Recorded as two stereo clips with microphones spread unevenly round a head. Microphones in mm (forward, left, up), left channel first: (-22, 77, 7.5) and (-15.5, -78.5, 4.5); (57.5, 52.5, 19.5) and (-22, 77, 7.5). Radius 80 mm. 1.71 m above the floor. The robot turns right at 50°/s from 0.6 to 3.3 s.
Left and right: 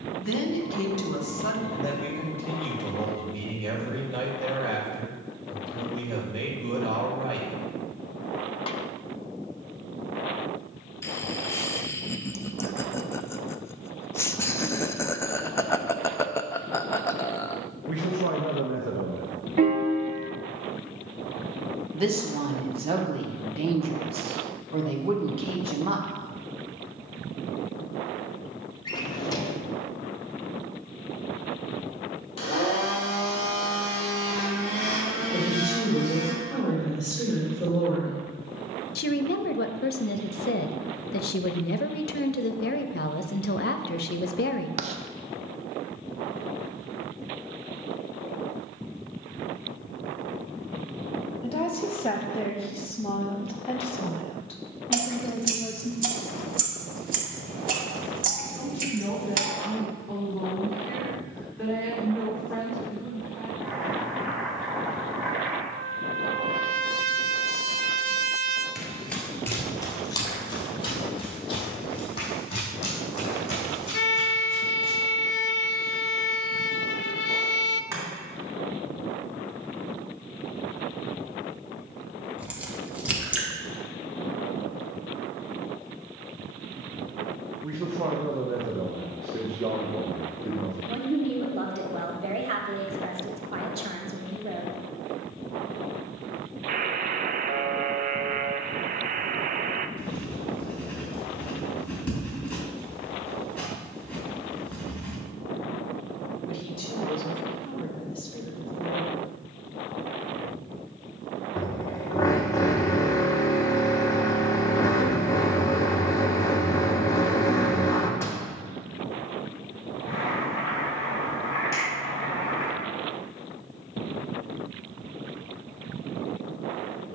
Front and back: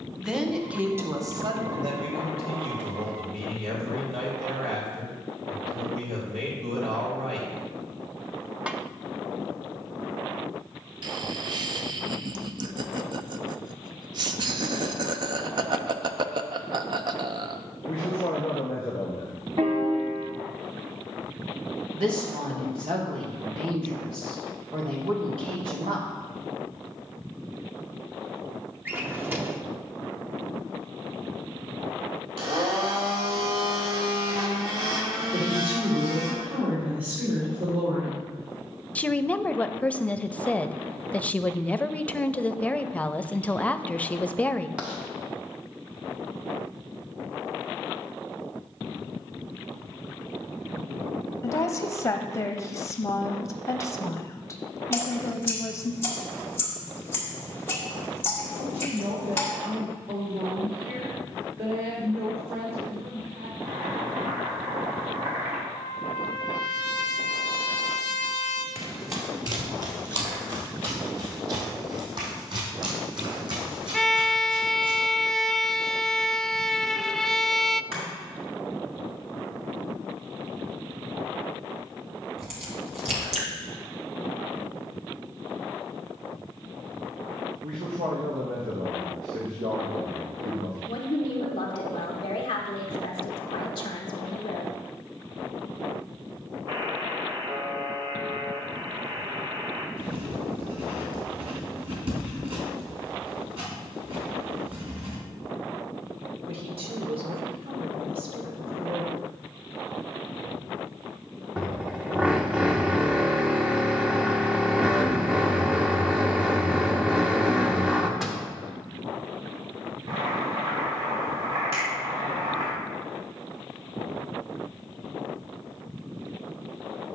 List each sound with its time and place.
0.2 s a woman speaking: 80° left, 1.6 m; by 1.6 s 130° left, 1.6 m
1.7 s a man speaking: 135° left, 2.5 m; by 7.5 s 145° right, 2.5 m
8.7 s a snare drum: 85° left, 0.5 m
11.0 s laughter: 160° left, 0.5 m
17.9 s a man speaking: 70° right, 1.0 m
19.6 s a piano: 135° right, 1.2 m
21.9 s a woman speaking: 140° right, 1.6 m
28.9 s a drawer: 110° left, 0.8 m
32.4 s a blender: 150° left, 3.5 m
35.3 s a woman speaking: straight behind, 4 m
39.0 s a woman speaking: 60° left, 0.6 m
44.8 s writing: 110° right, 0.6 m
51.4 s a woman speaking: 20° left, 0.8 m
54.9 s dripping: 75° right, 1.7 m
58.5 s a woman speaking: 170° left, 4.5 m
63.6 s boiling: 175° right, 3 m
65.7 s a trumpet: 40° right, 1.1 m
68.8 s running footsteps: straight behind, 1.7 m; by 74.9 s 140° left, 6.5 m
73.9 s a violin: 70° left, 0.6 m
77.9 s chopping: 160° right, 3 m
82.4 s a crack: 170° right, 1.7 m
87.6 s a man speaking: 160° right, 1.1 m
90.9 s a woman speaking: 35° right, 1.3 m
96.7 s a buzzer: 125° right, 0.6 m
100.0 s writing: 170° left, 3 m
106.5 s a woman speaking: 150° left, 2 m
111.6 s a drill: 85° left, 0.8 m
118.2 s a door slam: 60° left, 0.9 m
120.1 s boiling: 150° left, 3 m
121.7 s a finger snap: 165° left, 3.5 m